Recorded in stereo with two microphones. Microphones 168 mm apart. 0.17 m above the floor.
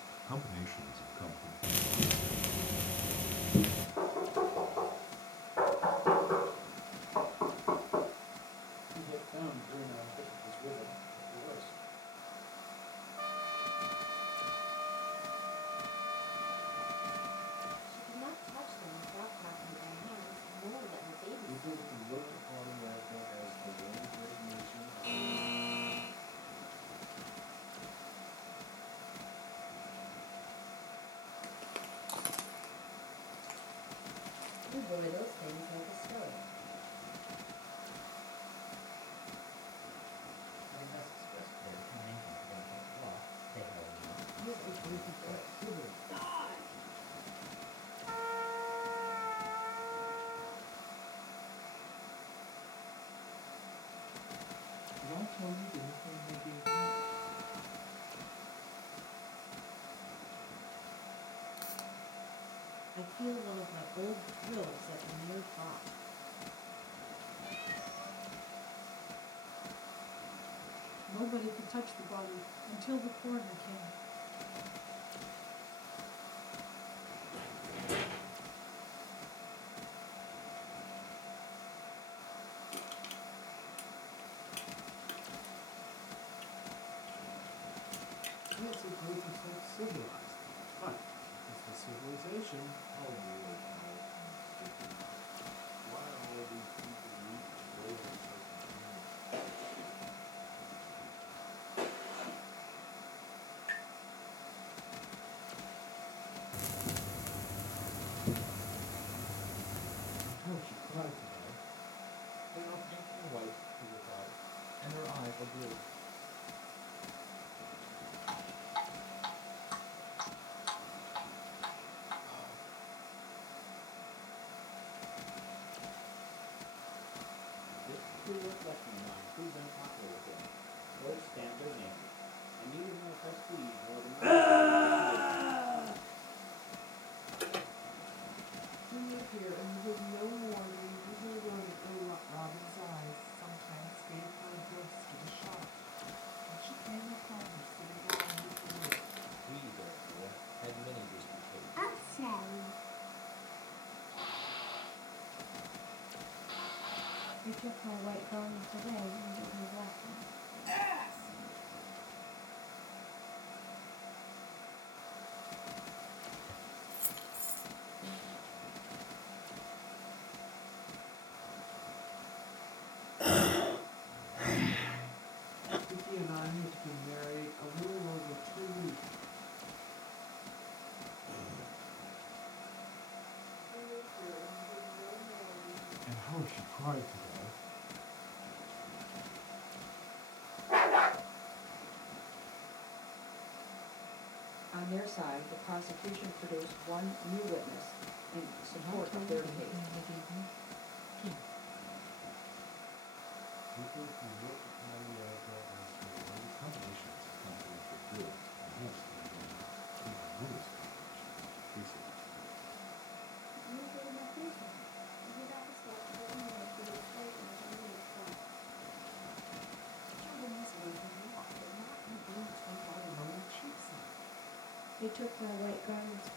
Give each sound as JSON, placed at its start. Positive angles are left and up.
{"t": 0.3, "sound": "a man speaking", "side_deg": -5, "distance_m": 1.0}
{"t": 1.6, "sound": "a thud", "side_deg": 10, "distance_m": 1.7}
{"t": 4.0, "sound": "knocking", "side_deg": 15, "distance_m": 3.5}
{"t": 8.9, "sound": "a man speaking", "side_deg": -30, "distance_m": 5.5}
{"t": 13.2, "sound": "a trumpet", "side_deg": -25, "distance_m": 0.6}
{"t": 17.9, "sound": "a woman speaking", "side_deg": -30, "distance_m": 5.0}
{"t": 21.5, "sound": "a man speaking", "side_deg": -30, "distance_m": 5.0}
{"t": 25.0, "sound": "a buzzer", "side_deg": 15, "distance_m": 0.8}
{"t": 31.4, "sound": "footsteps", "side_deg": -60, "distance_m": 1.4}
{"t": 34.7, "sound": "a woman speaking", "side_deg": -60, "distance_m": 2.0}
{"t": 40.7, "sound": "a man speaking", "side_deg": 55, "distance_m": 3.0}
{"t": 44.4, "sound": "a man speaking", "side_deg": 40, "distance_m": 1.4}
{"t": 46.1, "sound": "a shout", "side_deg": -15, "distance_m": 5.0}
{"t": 48.1, "sound": "a trumpet", "side_deg": -15, "distance_m": 1.0}
{"t": 55.0, "sound": "a woman speaking", "side_deg": 40, "distance_m": 2.0}
{"t": 56.7, "sound": "a guitar", "side_deg": 80, "distance_m": 0.5}
{"t": 61.6, "sound": "a pop", "side_deg": 25, "distance_m": 1.1}
{"t": 63.0, "sound": "a woman speaking", "side_deg": -35, "distance_m": 2.5}
{"t": 67.4, "sound": "a cat meowing", "side_deg": -35, "distance_m": 1.1}
{"t": 71.1, "sound": "a woman speaking", "side_deg": 25, "distance_m": 1.7}
{"t": 77.3, "sound": "a rattle", "side_deg": -40, "distance_m": 4.5}
{"t": 82.7, "sound": "crushing", "side_deg": 45, "distance_m": 1.5}
{"t": 88.6, "sound": "a man speaking", "side_deg": 15, "distance_m": 1.7}
{"t": 92.9, "sound": "a man speaking", "side_deg": -25, "distance_m": 1.4}
{"t": 99.3, "sound": "a gunshot", "side_deg": -40, "distance_m": 3.0}
{"t": 103.7, "sound": "tapping", "side_deg": -35, "distance_m": 4.5}
{"t": 106.5, "sound": "a thud", "side_deg": 20, "distance_m": 1.0}
{"t": 110.2, "sound": "a man speaking", "side_deg": 30, "distance_m": 3.0}
{"t": 112.5, "sound": "a man speaking", "side_deg": -10, "distance_m": 5.5}
{"t": 118.3, "sound": "dripping", "side_deg": 25, "distance_m": 2.5}
{"t": 122.2, "sound": "whispering", "side_deg": 25, "distance_m": 1.7}
{"t": 127.8, "sound": "a man speaking", "side_deg": -15, "distance_m": 6.0}
{"t": 134.2, "sound": "a shout", "side_deg": -15, "distance_m": 1.3}
{"t": 137.3, "sound": "an alarm", "side_deg": -35, "distance_m": 5.5}
{"t": 138.9, "sound": "a woman speaking", "side_deg": 40, "distance_m": 1.6}
{"t": 142.3, "sound": "a woman speaking", "side_deg": -10, "distance_m": 1.7}
{"t": 148.1, "sound": "a crack", "side_deg": -10, "distance_m": 1.1}
{"t": 149.5, "sound": "a man speaking", "side_deg": -30, "distance_m": 2.0}
{"t": 151.8, "sound": "a child speaking", "side_deg": 15, "distance_m": 0.7}
{"t": 154.1, "sound": "dishes clattering", "side_deg": 30, "distance_m": 0.9}
{"t": 157.4, "sound": "a woman speaking", "side_deg": 15, "distance_m": 1.8}
{"t": 160.6, "sound": "a shout", "side_deg": -30, "distance_m": 4.5}
{"t": 166.5, "sound": "keys jangling", "side_deg": -10, "distance_m": 1.0}
{"t": 168.0, "sound": "a snare drum", "side_deg": -10, "distance_m": 2.0}
{"t": 173.2, "sound": "a gasp", "side_deg": 5, "distance_m": 0.8}
{"t": 175.9, "sound": "a woman speaking", "side_deg": 25, "distance_m": 1.9}
{"t": 181.2, "sound": "breathing", "side_deg": -35, "distance_m": 1.3}
{"t": 183.7, "sound": "a woman speaking", "side_deg": -15, "distance_m": 4.5}
{"t": 186.1, "sound": "a man speaking", "side_deg": 10, "distance_m": 1.3}
{"t": 190.7, "sound": "a dog barking", "side_deg": -45, "distance_m": 6.0}
{"t": 194.7, "sound": "a woman speaking", "side_deg": -15, "distance_m": 4.5}
{"t": 198.8, "sound": "a woman speaking", "side_deg": -30, "distance_m": 1.6}
{"t": 203.8, "sound": "a man speaking", "side_deg": -50, "distance_m": 4.0}
{"t": 206.6, "sound": "a man speaking", "side_deg": -35, "distance_m": 2.5}
{"t": 213.6, "sound": "a woman speaking", "side_deg": -10, "distance_m": 6.0}
{"t": 220.2, "sound": "a woman speaking", "side_deg": 10, "distance_m": 1.4}
{"t": 225.0, "sound": "a woman speaking", "side_deg": 55, "distance_m": 2.5}